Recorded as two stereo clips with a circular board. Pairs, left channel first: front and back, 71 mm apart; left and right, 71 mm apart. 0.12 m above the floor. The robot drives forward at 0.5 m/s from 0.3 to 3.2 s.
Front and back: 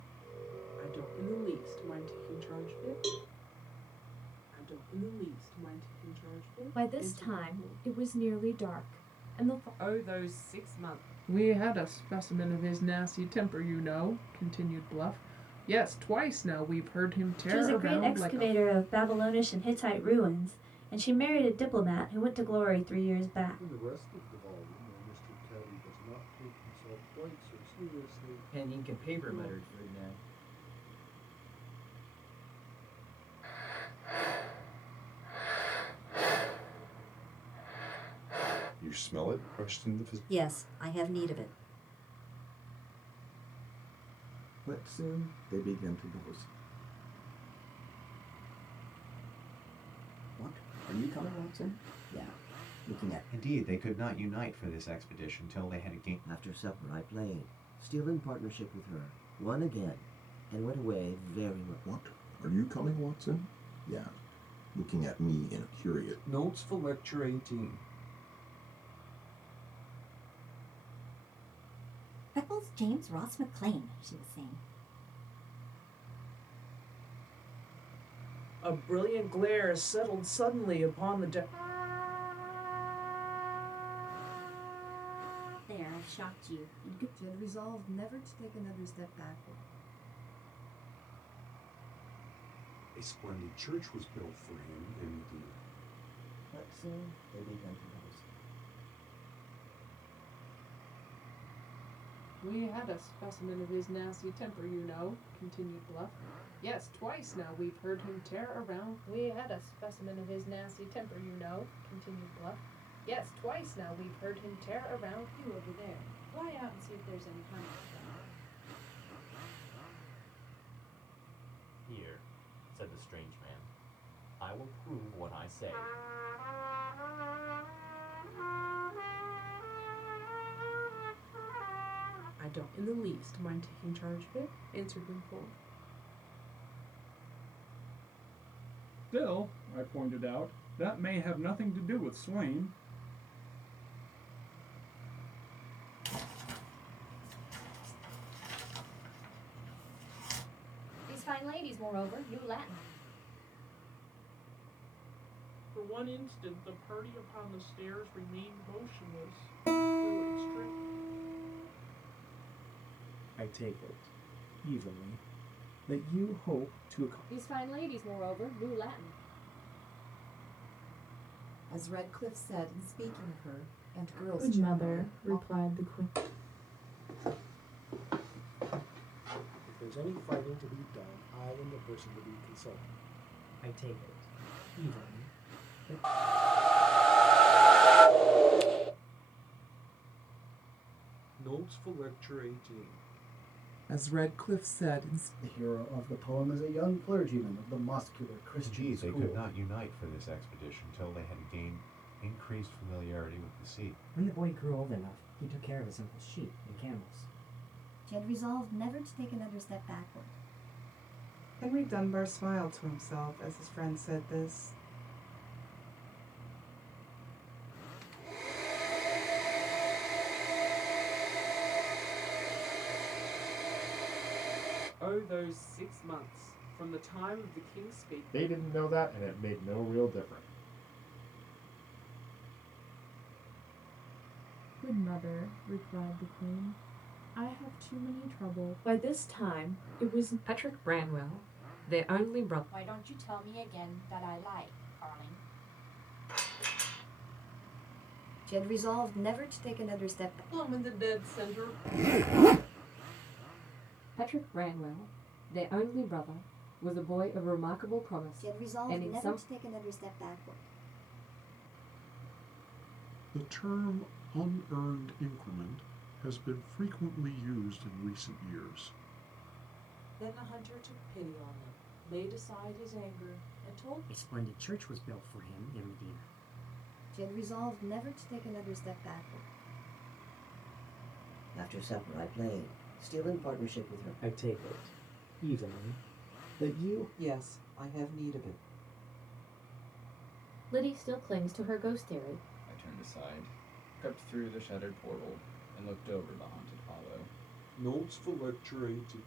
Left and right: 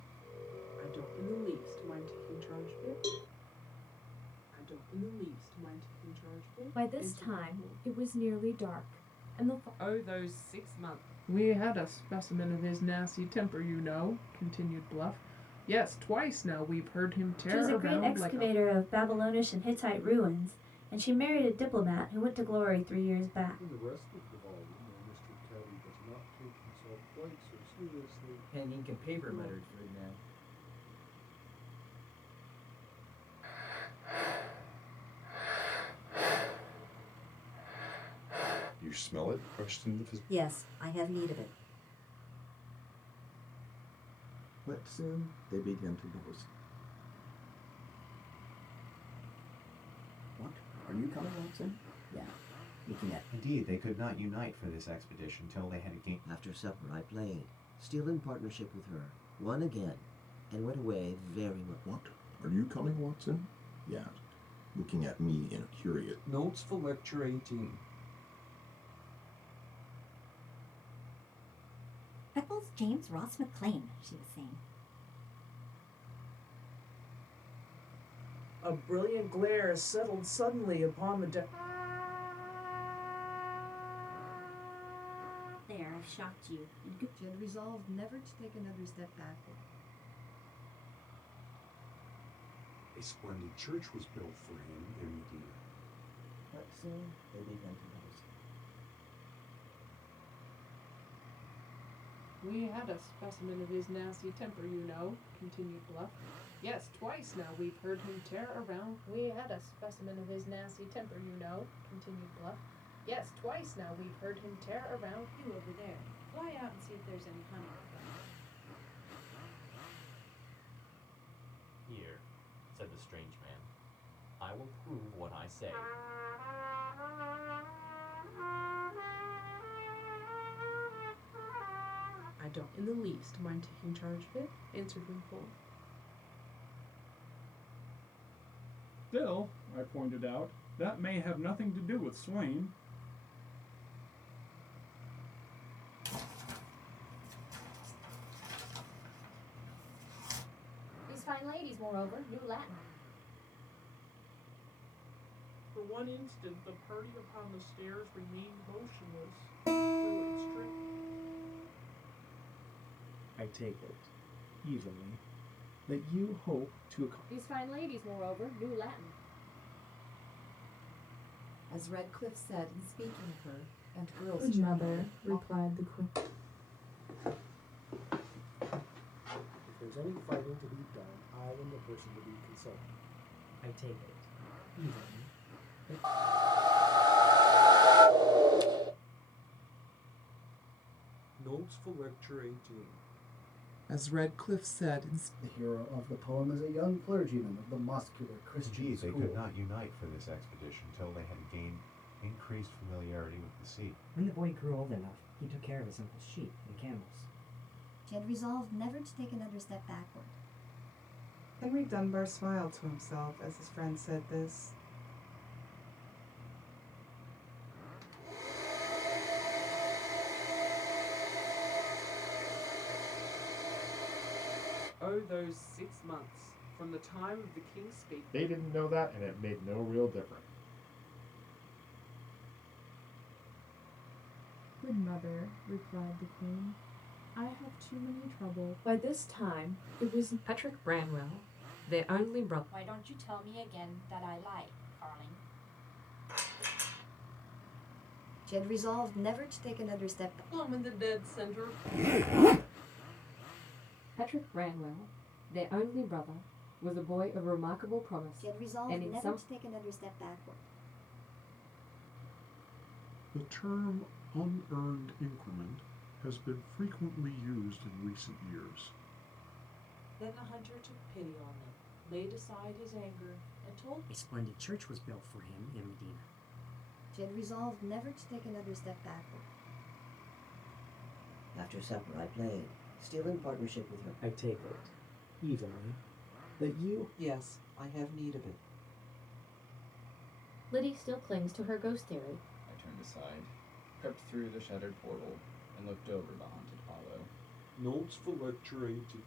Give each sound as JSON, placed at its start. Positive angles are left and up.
{"t": 0.8, "sound": "a woman speaking", "azimuth_deg": -40, "distance_m": 1.8}
{"t": 3.0, "sound": "a cowbell", "azimuth_deg": -95, "distance_m": 0.8}
{"t": 4.5, "sound": "a woman speaking", "azimuth_deg": -155, "distance_m": 2.0}
{"t": 6.8, "sound": "a woman speaking", "azimuth_deg": -65, "distance_m": 1.3}
{"t": 9.8, "sound": "a woman speaking", "azimuth_deg": 165, "distance_m": 1.5}
{"t": 11.3, "sound": "a woman speaking", "azimuth_deg": 130, "distance_m": 1.5}
{"t": 17.5, "sound": "a woman speaking", "azimuth_deg": -60, "distance_m": 1.9}
{"t": 23.6, "sound": "a man speaking", "azimuth_deg": 165, "distance_m": 2.5}
{"t": 28.5, "sound": "a man speaking", "azimuth_deg": -125, "distance_m": 1.5}
{"t": 33.4, "sound": "breathing", "azimuth_deg": -50, "distance_m": 1.2}
{"t": 38.8, "sound": "a man speaking", "azimuth_deg": -175, "distance_m": 1.9}
{"t": 40.3, "sound": "a woman speaking", "azimuth_deg": -90, "distance_m": 1.2}
{"t": 44.7, "sound": "a man speaking", "azimuth_deg": 145, "distance_m": 1.7}
{"t": 50.4, "sound": "a man speaking", "azimuth_deg": -30, "distance_m": 3.0}
{"t": 53.3, "sound": "a man speaking", "azimuth_deg": -80, "distance_m": 2.5}
{"t": 56.2, "sound": "a man speaking", "azimuth_deg": -10, "distance_m": 1.1}
{"t": 61.9, "sound": "a man speaking", "azimuth_deg": -30, "distance_m": 2.0}
{"t": 66.2, "sound": "a man speaking", "azimuth_deg": -55, "distance_m": 3.0}
{"t": 72.3, "sound": "a woman speaking", "azimuth_deg": 165, "distance_m": 2.5}
{"t": 78.6, "sound": "a woman speaking", "azimuth_deg": -105, "distance_m": 1.3}
{"t": 81.5, "sound": "a trumpet", "azimuth_deg": -170, "distance_m": 2.5}
{"t": 85.7, "sound": "a woman speaking", "azimuth_deg": -35, "distance_m": 2.0}
{"t": 87.2, "sound": "a woman speaking", "azimuth_deg": -20, "distance_m": 1.4}
{"t": 93.0, "sound": "a man speaking", "azimuth_deg": 180, "distance_m": 2.5}
{"t": 96.5, "sound": "a man speaking", "azimuth_deg": -50, "distance_m": 2.0}
{"t": 102.4, "sound": "a woman speaking", "azimuth_deg": -45, "distance_m": 2.5}
{"t": 109.1, "sound": "a woman speaking", "azimuth_deg": -60, "distance_m": 2.5}
{"t": 115.4, "sound": "a woman speaking", "azimuth_deg": -175, "distance_m": 2.0}
{"t": 121.9, "sound": "a man speaking", "azimuth_deg": -55, "distance_m": 3.0}
{"t": 125.7, "sound": "a trumpet", "azimuth_deg": -35, "distance_m": 3.0}
{"t": 132.4, "sound": "a woman speaking", "azimuth_deg": -160, "distance_m": 1.6}
{"t": 139.1, "sound": "a man speaking", "azimuth_deg": 140, "distance_m": 1.8}
{"t": 146.1, "sound": "crumpling", "azimuth_deg": -75, "distance_m": 2.5}
{"t": 151.1, "sound": "a woman speaking", "azimuth_deg": -85, "distance_m": 2.0}
{"t": 155.8, "sound": "a woman speaking", "azimuth_deg": -125, "distance_m": 1.4}
{"t": 159.7, "sound": "a guitar", "azimuth_deg": -55, "distance_m": 1.1}
{"t": 163.4, "sound": "a man speaking", "azimuth_deg": -35, "distance_m": 1.6}
{"t": 167.3, "sound": "a woman speaking", "azimuth_deg": -30, "distance_m": 2.5}
{"t": 171.7, "sound": "a woman speaking", "azimuth_deg": 155, "distance_m": 2.5}
{"t": 174.4, "sound": "a woman speaking", "azimuth_deg": -130, "distance_m": 1.9}
{"t": 176.2, "sound": "footsteps", "azimuth_deg": -130, "distance_m": 1.4}
{"t": 179.7, "sound": "a man speaking", "azimuth_deg": -90, "distance_m": 1.1}
{"t": 183.6, "sound": "a man speaking", "azimuth_deg": -135, "distance_m": 1.1}
{"t": 186.0, "sound": "a whoosh", "azimuth_deg": -85, "distance_m": 0.6}
{"t": 191.4, "sound": "a man speaking", "azimuth_deg": -125, "distance_m": 1.2}
{"t": 193.9, "sound": "a woman speaking", "azimuth_deg": -5, "distance_m": 1.2}
{"t": 195.4, "sound": "a man speaking", "azimuth_deg": -75, "distance_m": 2.0}
{"t": 198.6, "sound": "a man speaking", "azimuth_deg": -55, "distance_m": 3.0}
{"t": 204.2, "sound": "a man speaking", "azimuth_deg": -35, "distance_m": 1.6}
{"t": 208.1, "sound": "a woman speaking", "azimuth_deg": 160, "distance_m": 1.4}
{"t": 211.6, "sound": "a woman speaking", "azimuth_deg": -120, "distance_m": 1.2}
{"t": 218.0, "sound": "a hair dryer", "azimuth_deg": -95, "distance_m": 1.4}
{"t": 225.0, "sound": "a woman speaking", "azimuth_deg": -175, "distance_m": 1.7}
{"t": 228.3, "sound": "a man speaking", "azimuth_deg": -20, "distance_m": 1.9}
{"t": 234.8, "sound": "a woman speaking", "azimuth_deg": 140, "distance_m": 1.5}
{"t": 238.8, "sound": "a woman speaking", "azimuth_deg": -65, "distance_m": 2.0}
{"t": 240.5, "sound": "a woman speaking", "azimuth_deg": -140, "distance_m": 1.1}
{"t": 242.7, "sound": "a woman speaking", "azimuth_deg": -45, "distance_m": 3.0}
{"t": 246.3, "sound": "a rattle", "azimuth_deg": -60, "distance_m": 0.8}
{"t": 248.5, "sound": "a woman speaking", "azimuth_deg": -145, "distance_m": 1.1}
{"t": 250.5, "sound": "a woman speaking", "azimuth_deg": -175, "distance_m": 2.5}
{"t": 251.8, "sound": "a zipper", "azimuth_deg": -140, "distance_m": 0.5}
{"t": 254.2, "sound": "a woman speaking", "azimuth_deg": -35, "distance_m": 2.0}
{"t": 258.4, "sound": "a woman speaking", "azimuth_deg": 155, "distance_m": 3.0}
{"t": 263.3, "sound": "a man speaking", "azimuth_deg": 120, "distance_m": 1.2}
{"t": 270.2, "sound": "a woman speaking", "azimuth_deg": 160, "distance_m": 3.0}
{"t": 274.1, "sound": "a man speaking", "azimuth_deg": 15, "distance_m": 1.0}
{"t": 277.1, "sound": "a woman speaking", "azimuth_deg": -165, "distance_m": 1.4}
{"t": 281.5, "sound": "a man speaking", "azimuth_deg": -55, "distance_m": 2.0}
{"t": 284.2, "sound": "a man speaking", "azimuth_deg": -45, "distance_m": 2.5}
{"t": 287.2, "sound": "a woman speaking", "azimuth_deg": 175, "distance_m": 3.0}
{"t": 290.7, "sound": "a woman speaking", "azimuth_deg": 175, "distance_m": 3.0}
{"t": 292.7, "sound": "a man speaking", "azimuth_deg": -60, "distance_m": 3.0}
{"t": 297.8, "sound": "a man speaking", "azimuth_deg": -30, "distance_m": 3.0}